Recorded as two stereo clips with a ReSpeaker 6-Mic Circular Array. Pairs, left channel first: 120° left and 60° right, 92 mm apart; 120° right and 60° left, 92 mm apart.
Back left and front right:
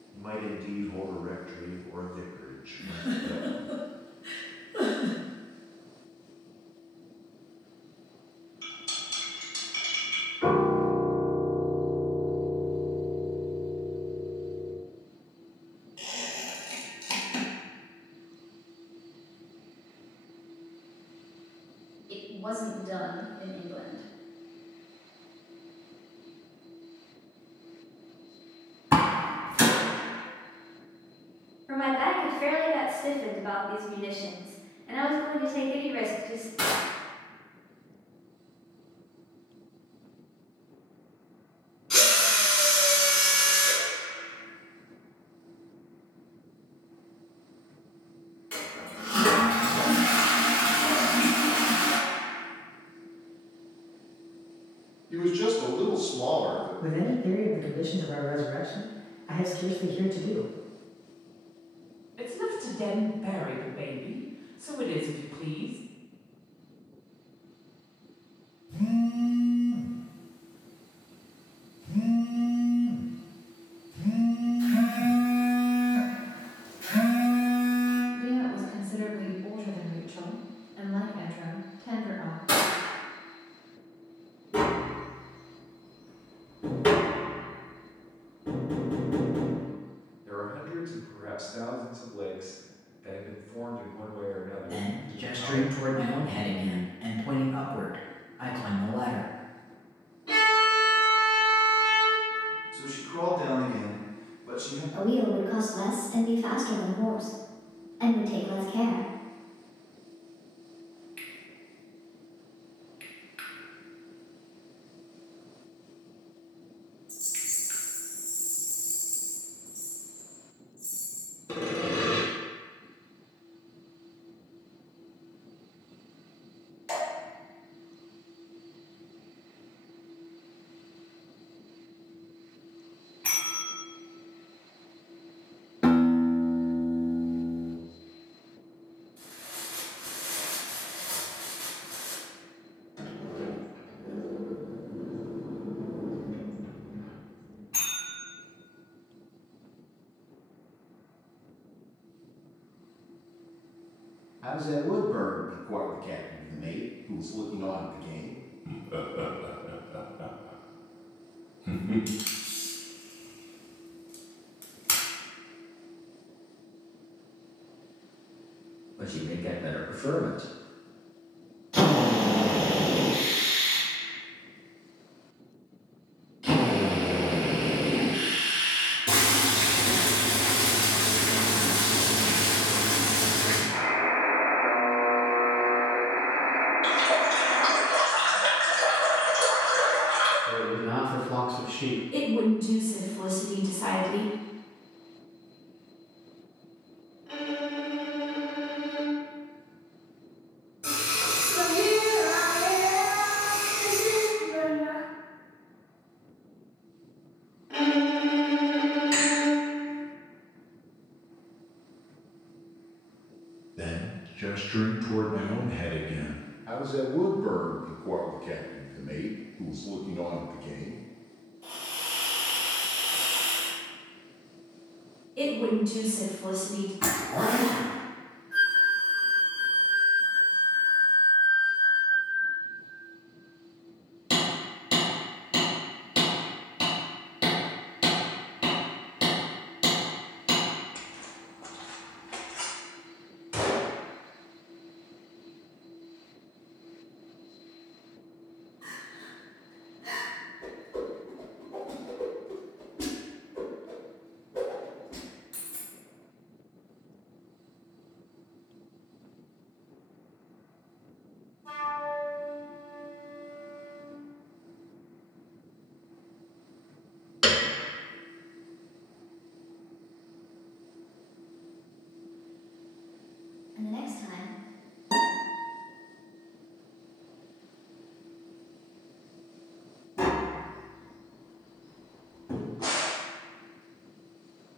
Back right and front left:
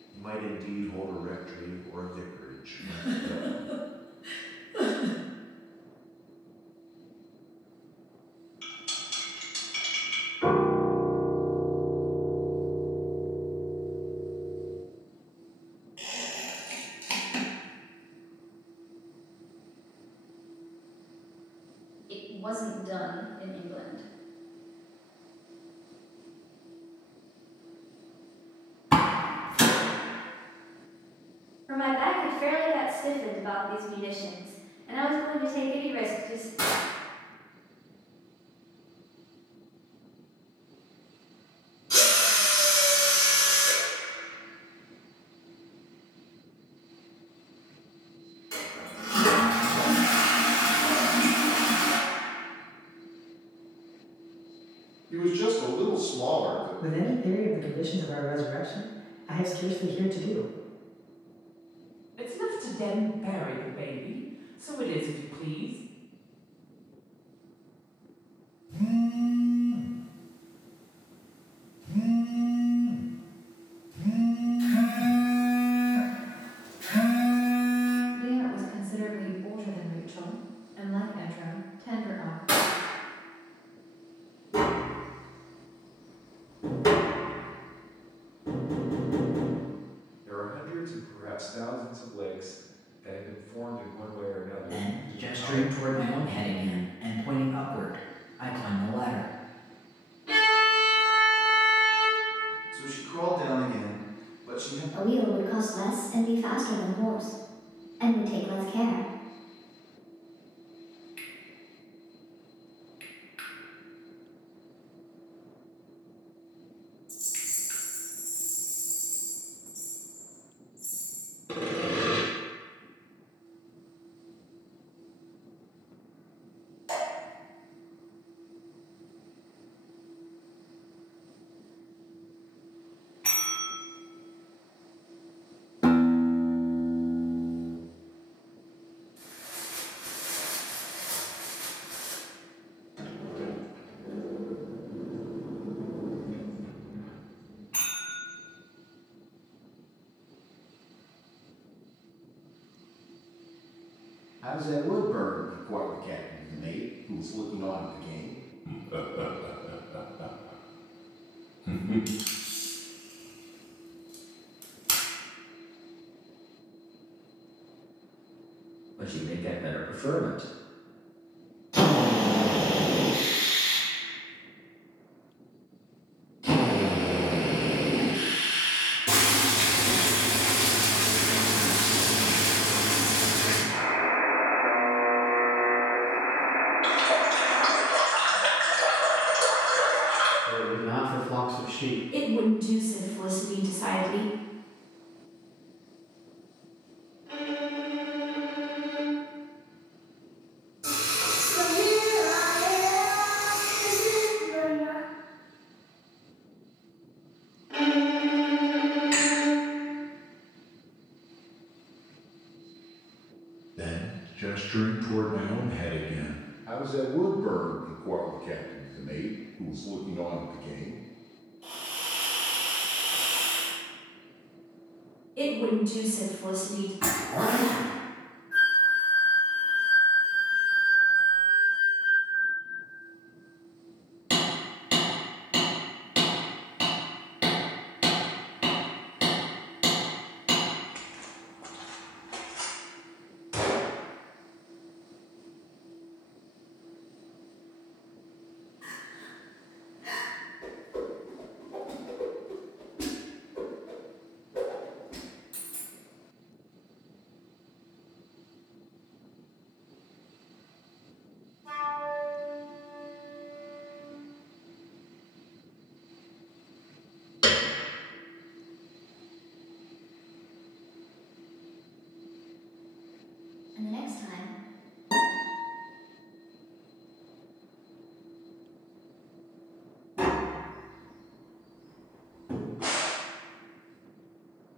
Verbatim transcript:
might indeed hold a rectory or a vicarage. It wasn't done in England. For my back had fairly got stiffened about these munitions, and I was willing to take any risk to... St- He was just a little smaller. With any theory of the conditions of our resurrection, I have scarcely here to do. It's left to them bury the baby, so it is, if you please. Leah was considerably older than Rachel, and like Edra, tender of. Thousands of lakes that have been formed in one way or another. Then, gesturing toward my own head again and pointing upward, I climbed the ladder. So she crawled down again, but she had... A wheel would cost less and be faster than a horse, and would take less care. How does that wood burn? Inquired the captain of the mate, who was looking on at the game. But you may get better preferment. It wouldn't do, said Felicity decidedly. Then, gesturing toward my own head again. How does that wood burn? Inquired the captain of the mate, who was looking on at the game. It wouldn't do, said Felicity.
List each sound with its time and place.
0.1 s a man speaking: 30° right, 1.0 m
2.8 s a giggle: 140° left, 1.8 m
8.6 s cutlery clinking: 165° left, 1.7 m
10.4 s a piano: 170° left, 1.6 m
16.0 s a squeak: 125° left, 0.5 m
22.1 s a woman speaking: straight behind, 1.9 m
28.9 s a door slam: 40° right, 1.0 m
31.7 s a woman speaking: 165° right, 1.2 m
36.6 s crushing: 150° right, 1.4 m
41.9 s a drill: 155° right, 1.0 m
48.5 s a toilet flushing: 170° right, 1.2 m
55.1 s a man speaking: 135° right, 1.0 m
56.8 s a man speaking: 145° left, 1.9 m
62.2 s a woman speaking: 95° right, 1.0 m
68.7 s a phone buzzing: 105° left, 1.2 m
74.6 s a phone buzzing: 150° left, 1.5 m
78.1 s a woman speaking: 120° left, 1.4 m
82.5 s crushing: 135° left, 1.6 m
84.5 s tapping: 165° right, 1.1 m
90.2 s a man speaking: 115° right, 1.1 m
94.7 s a man speaking: 90° right, 1.2 m
100.3 s a violin: 130° left, 1.5 m
102.7 s a man speaking: straight behind, 1.6 m
104.9 s a woman speaking: 135° left, 1.9 m
111.2 s cutlery clinking: straight behind, 0.6 m
117.1 s a rattle: 155° left, 1.1 m
121.5 s sawing: 175° left, 0.6 m
126.9 s dripping: 115° right, 1.4 m
133.2 s a bell: 175° left, 0.5 m
135.8 s a guitar: 165° right, 0.6 m
139.2 s tearing paper: 145° left, 1.7 m
143.0 s a sliding door: 150° left, 1.6 m
147.7 s a bell: 70° right, 0.8 m
154.4 s a man speaking: 10° left, 1.3 m
158.7 s laughter: 120° right, 1.6 m
162.1 s tape being pulled: 60° left, 0.5 m
169.0 s a man speaking: 120° left, 1.6 m
171.7 s a drill: 160° right, 1.7 m
176.4 s a drill: 150° right, 1.1 m
179.1 s boiling: 160° left, 1.5 m
183.7 s a buzzer: 70° left, 0.6 m
186.8 s a running tap: 160° left, 1.6 m
190.5 s a man speaking: 15° right, 1.0 m
192.1 s a woman speaking: 130° left, 1.2 m
197.3 s a violin: 10° left, 0.7 m
200.8 s singing: 10° left, 0.6 m
204.4 s a child speaking: 145° left, 1.1 m
207.7 s a violin: 15° right, 0.7 m
209.1 s a thud: 170° left, 1.8 m
213.8 s a man speaking: 15° left, 1.0 m
216.7 s a man speaking: 20° left, 1.1 m
221.6 s a hiss: 10° right, 1.0 m
225.4 s a woman speaking: 105° right, 1.1 m
227.0 s a zipper: 5° left, 1.2 m
228.5 s a flute: 125° right, 1.4 m
234.3 s hammering: 130° left, 1.4 m
240.9 s footsteps: 135° left, 0.5 m; by 242.7 s 160° right, 1.0 m
243.5 s a gunshot: 5° left, 0.6 m
248.8 s crying: 115° left, 1.8 m
250.6 s a whoosh: 170° left, 1.8 m
255.5 s a dropped coin: 145° right, 1.1 m
261.6 s a flute: 135° left, 0.9 m
267.4 s a piano: 145° right, 0.8 m
273.8 s a woman speaking: 135° left, 1.4 m
275.1 s a guitar: 105° right, 0.6 m
280.2 s tapping: 110° left, 0.5 m
282.8 s a crack: 135° left, 1.0 m